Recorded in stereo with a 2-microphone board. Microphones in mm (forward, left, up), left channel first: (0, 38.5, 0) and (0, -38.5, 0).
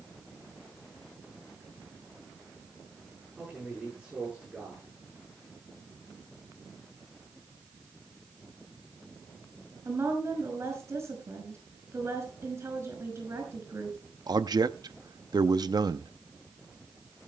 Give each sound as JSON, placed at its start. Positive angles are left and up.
{"t": 3.4, "sound": "a man speaking", "side_deg": -10, "distance_m": 10.0}
{"t": 9.8, "sound": "a woman speaking", "side_deg": -35, "distance_m": 5.0}
{"t": 14.3, "sound": "a man speaking", "side_deg": -60, "distance_m": 0.7}